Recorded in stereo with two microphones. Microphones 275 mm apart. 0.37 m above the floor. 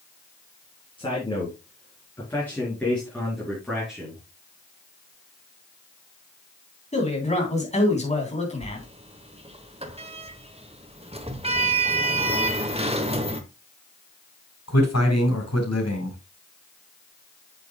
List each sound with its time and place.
1.0 s a man speaking: 15° left (ahead or behind), 3.5 m; by 4.2 s 5° right (ahead or behind), 4.5 m
6.9 s a man speaking: 25° left (ahead or behind), 3 m
8.6 s a sliding door: 20° right (ahead or behind), 1.0 m
14.7 s a man speaking: 70° left (ahead or behind), 4 m